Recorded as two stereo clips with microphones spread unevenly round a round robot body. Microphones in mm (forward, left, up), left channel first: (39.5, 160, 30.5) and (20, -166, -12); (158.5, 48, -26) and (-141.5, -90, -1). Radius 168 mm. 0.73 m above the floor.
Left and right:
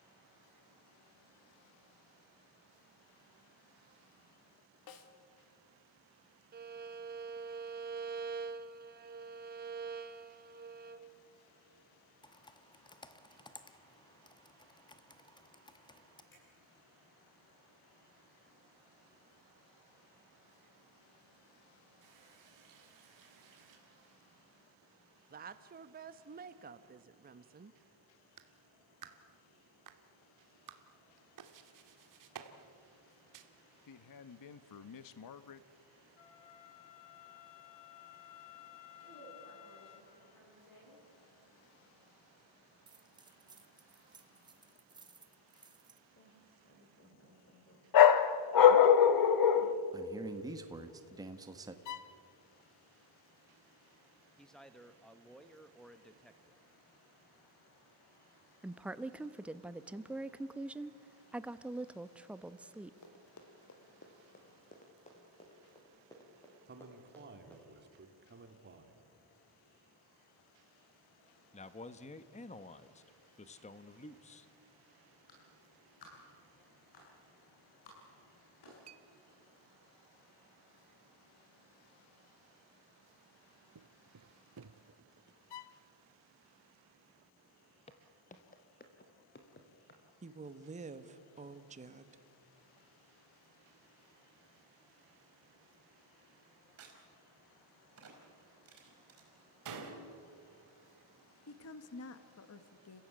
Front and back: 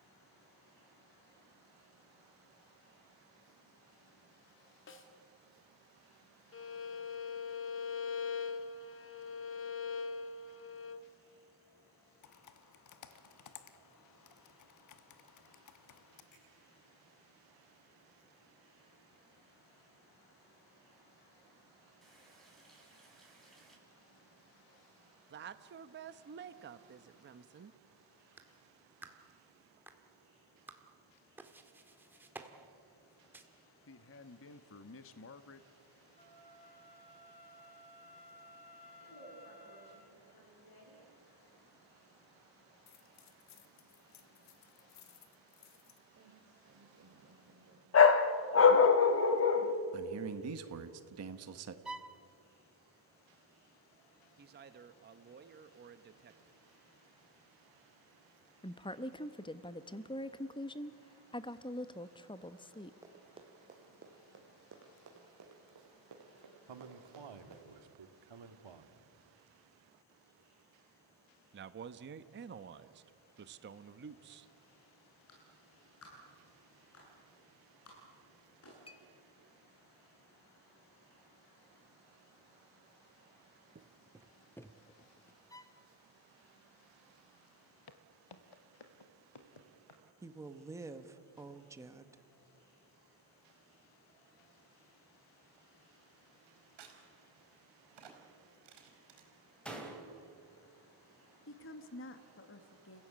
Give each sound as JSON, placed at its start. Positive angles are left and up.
{"t": 4.9, "sound": "a snare drum", "azimuth_deg": 70, "distance_m": 1.7}
{"t": 6.5, "sound": "a violin", "azimuth_deg": -30, "distance_m": 0.9}
{"t": 12.2, "sound": "typing on a keyboard", "azimuth_deg": 5, "distance_m": 1.0}
{"t": 16.3, "sound": "a finger snap", "azimuth_deg": 30, "distance_m": 9.0}
{"t": 22.0, "sound": "a running tap", "azimuth_deg": -65, "distance_m": 4.5}
{"t": 25.3, "sound": "a woman speaking", "azimuth_deg": -115, "distance_m": 0.6}
{"t": 28.4, "sound": "a clap", "azimuth_deg": -70, "distance_m": 1.7}
{"t": 33.9, "sound": "a man speaking", "azimuth_deg": 65, "distance_m": 0.7}
{"t": 36.2, "sound": "a flute", "azimuth_deg": 100, "distance_m": 3.5}
{"t": 39.0, "sound": "a woman speaking", "azimuth_deg": 55, "distance_m": 9.5}
{"t": 42.9, "sound": "keys jangling", "azimuth_deg": -15, "distance_m": 1.6}
{"t": 46.1, "sound": "a woman speaking", "azimuth_deg": 150, "distance_m": 3.0}
{"t": 47.9, "sound": "a dog barking", "azimuth_deg": 75, "distance_m": 1.0}
{"t": 49.9, "sound": "a man speaking", "azimuth_deg": -155, "distance_m": 1.1}
{"t": 51.9, "sound": "a violin", "azimuth_deg": 120, "distance_m": 0.7}
{"t": 54.4, "sound": "a man speaking", "azimuth_deg": -170, "distance_m": 0.8}
{"t": 58.6, "sound": "a woman speaking", "azimuth_deg": -25, "distance_m": 0.6}
{"t": 63.0, "sound": "running footsteps", "azimuth_deg": 125, "distance_m": 2.0}
{"t": 66.7, "sound": "a man speaking", "azimuth_deg": -150, "distance_m": 1.8}
{"t": 71.5, "sound": "a man speaking", "azimuth_deg": 155, "distance_m": 0.7}
{"t": 75.3, "sound": "a clap", "azimuth_deg": 75, "distance_m": 7.0}
{"t": 78.9, "sound": "a clink", "azimuth_deg": -50, "distance_m": 1.1}
{"t": 83.8, "sound": "footsteps", "azimuth_deg": -110, "distance_m": 0.9}
{"t": 85.5, "sound": "a violin", "azimuth_deg": 105, "distance_m": 0.6}
{"t": 87.9, "sound": "footsteps", "azimuth_deg": 20, "distance_m": 1.4}
{"t": 90.2, "sound": "a woman speaking", "azimuth_deg": -75, "distance_m": 1.0}
{"t": 96.8, "sound": "a crack", "azimuth_deg": -145, "distance_m": 5.0}
{"t": 99.7, "sound": "a door slam", "azimuth_deg": -60, "distance_m": 3.0}
{"t": 101.5, "sound": "a woman speaking", "azimuth_deg": 55, "distance_m": 1.0}